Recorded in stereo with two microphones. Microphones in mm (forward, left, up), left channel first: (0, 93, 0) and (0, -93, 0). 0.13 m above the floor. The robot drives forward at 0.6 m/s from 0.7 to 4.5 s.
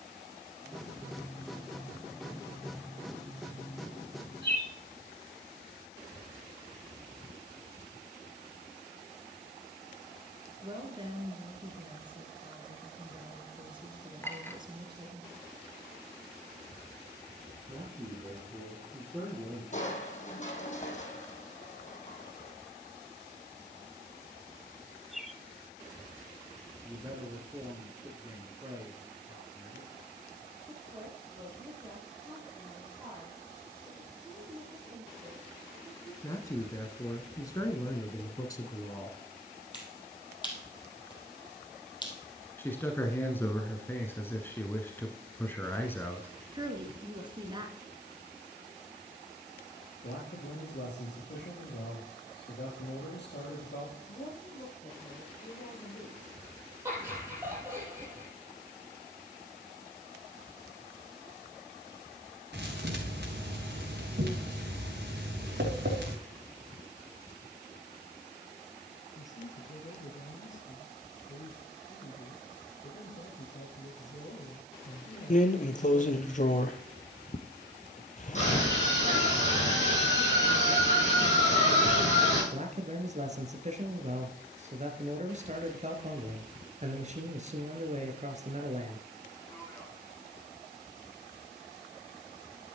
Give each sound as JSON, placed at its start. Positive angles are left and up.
{"t": 4.4, "sound": "a bird", "side_deg": 55, "distance_m": 2.0}
{"t": 10.6, "sound": "a woman speaking", "side_deg": -25, "distance_m": 2.0}
{"t": 14.2, "sound": "a clink", "side_deg": 10, "distance_m": 1.3}
{"t": 17.7, "sound": "a man speaking", "side_deg": -10, "distance_m": 4.0}
{"t": 19.7, "sound": "crushing", "side_deg": 40, "distance_m": 1.8}
{"t": 25.1, "sound": "a bird", "side_deg": 0, "distance_m": 0.6}
{"t": 26.8, "sound": "a man speaking", "side_deg": -15, "distance_m": 1.7}
{"t": 30.7, "sound": "a woman speaking", "side_deg": -5, "distance_m": 4.0}
{"t": 36.2, "sound": "a man speaking", "side_deg": 20, "distance_m": 1.0}
{"t": 39.7, "sound": "a finger snap", "side_deg": 25, "distance_m": 3.0}
{"t": 42.6, "sound": "a man speaking", "side_deg": 10, "distance_m": 1.1}
{"t": 46.5, "sound": "a woman speaking", "side_deg": -25, "distance_m": 1.3}
{"t": 50.0, "sound": "a man speaking", "side_deg": 65, "distance_m": 3.5}
{"t": 54.1, "sound": "a woman speaking", "side_deg": 40, "distance_m": 3.5}
{"t": 56.9, "sound": "laughter", "side_deg": -15, "distance_m": 5.0}
{"t": 62.5, "sound": "a thud", "side_deg": -65, "distance_m": 3.0}
{"t": 65.6, "sound": "tapping", "side_deg": -70, "distance_m": 3.5}
{"t": 69.2, "sound": "a man speaking", "side_deg": 40, "distance_m": 2.5}
{"t": 75.3, "sound": "a drawer", "side_deg": 45, "distance_m": 0.7}
{"t": 78.3, "sound": "a scream", "side_deg": 40, "distance_m": 4.5}
{"t": 82.5, "sound": "a man speaking", "side_deg": -40, "distance_m": 1.7}
{"t": 89.5, "sound": "a man speaking", "side_deg": 15, "distance_m": 1.2}